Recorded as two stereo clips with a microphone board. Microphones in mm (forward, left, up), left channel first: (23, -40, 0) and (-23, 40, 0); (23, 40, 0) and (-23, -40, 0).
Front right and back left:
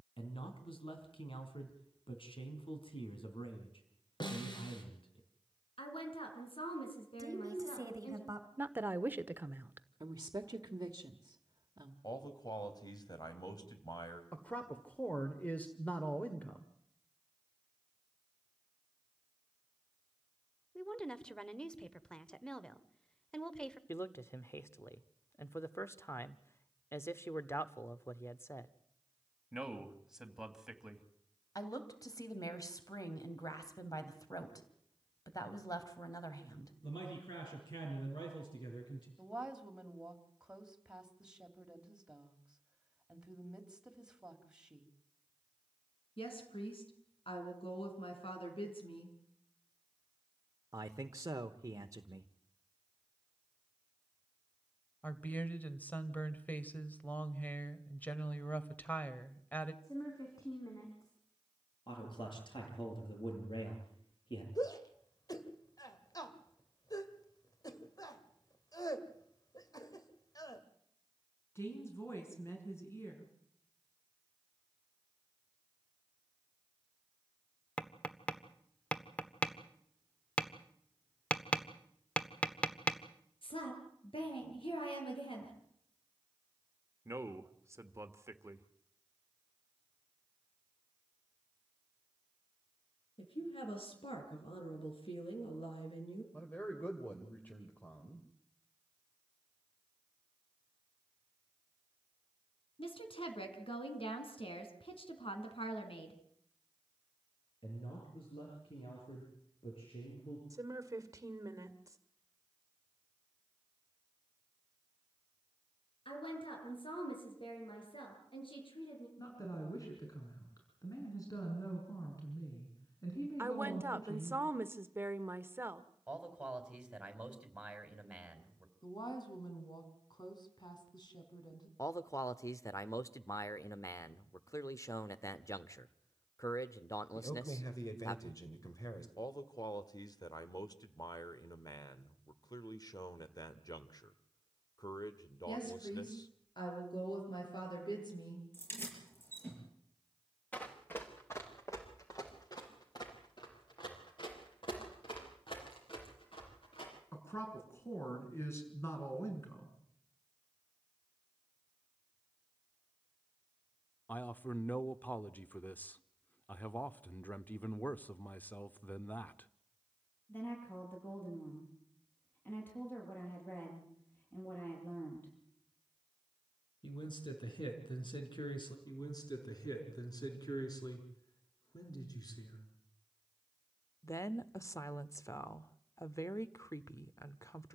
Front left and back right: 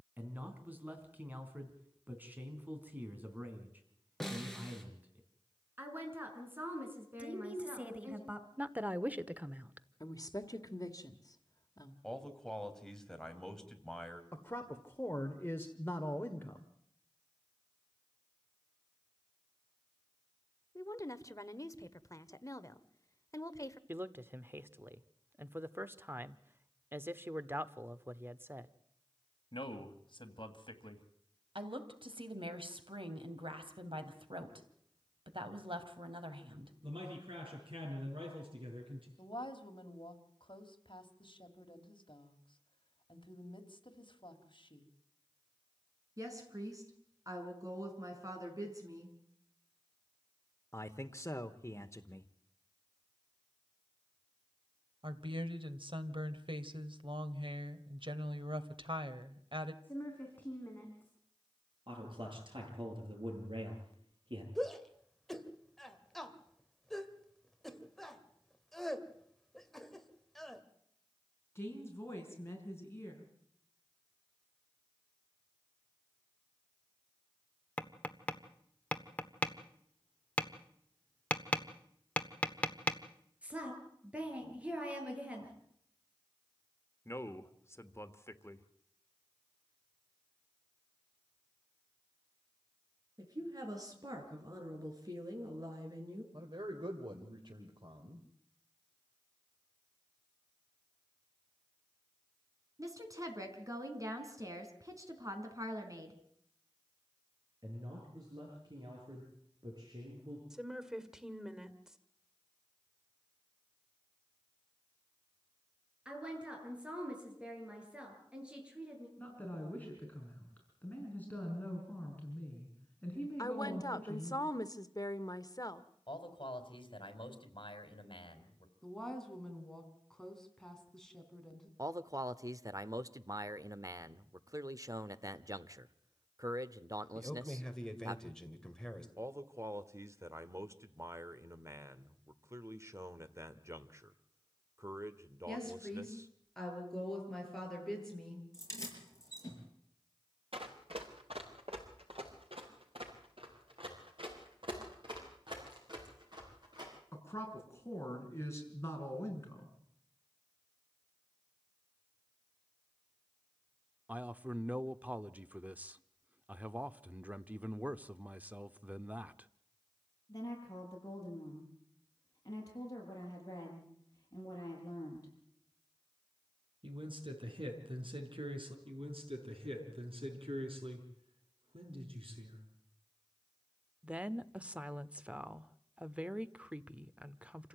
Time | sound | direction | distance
0.2 | a man speaking | 50° right | 3.5 m
4.2 | a snare drum | 25° right | 3.5 m
5.8 | a woman speaking | 50° right | 6 m
7.2 | a woman speaking | 170° left | 2.5 m
8.6 | a woman speaking | 175° left | 1.0 m
10.0 | a woman speaking | 90° left | 1.5 m
12.0 | a man speaking | 25° right | 3 m
14.3 | a man speaking | 5° left | 1.6 m
20.8 | a woman speaking | 15° left | 1.1 m
23.9 | a man speaking | 80° right | 0.9 m
29.5 | a man speaking | 35° left | 2.5 m
31.6 | a woman speaking | 105° right | 3 m
36.8 | a man speaking | 90° right | 6 m
39.2 | a woman speaking | 40° left | 2.5 m
46.2 | a woman speaking | 65° right | 6 m
50.7 | a man speaking | 100° left | 1.0 m
55.0 | a woman speaking | 130° right | 1.6 m
59.8 | a woman speaking | 10° right | 4 m
61.9 | a man speaking | 90° right | 8.5 m
64.5 | a shout | 25° right | 2 m
71.5 | a woman speaking | straight ahead | 6 m
77.8 | tapping | straight ahead | 1.3 m
83.4 | a woman speaking | 45° right | 7 m
87.0 | a man speaking | 90° left | 1.5 m
93.2 | a woman speaking | 70° right | 6.5 m
96.3 | a man speaking | 130° right | 2 m
102.8 | a woman speaking | 65° right | 4 m
107.6 | a man speaking | 75° right | 7 m
110.5 | a woman speaking | 160° left | 2.0 m
116.0 | a woman speaking | 40° right | 8.5 m
119.2 | a woman speaking | 10° right | 5.5 m
123.4 | a woman speaking | 70° left | 1.2 m
126.1 | a man speaking | 40° left | 3.5 m
128.8 | a woman speaking | 25° right | 4.5 m
131.8 | a man speaking | 90° right | 0.9 m
137.2 | a man speaking | 20° right | 2.5 m
139.2 | a man speaking | 75° right | 1.3 m
145.5 | a woman speaking | 25° right | 10 m
148.5 | keys jangling | 5° left | 7.5 m
150.5 | running footsteps | 135° right | 4.5 m
157.1 | a man speaking | straight ahead | 6.5 m
164.1 | a man speaking | 80° right | 0.7 m
170.3 | a woman speaking | 10° left | 9.5 m
176.8 | a man speaking | 90° right | 5 m
178.8 | a man speaking | 105° right | 6 m
184.0 | a woman speaking | 50° right | 0.9 m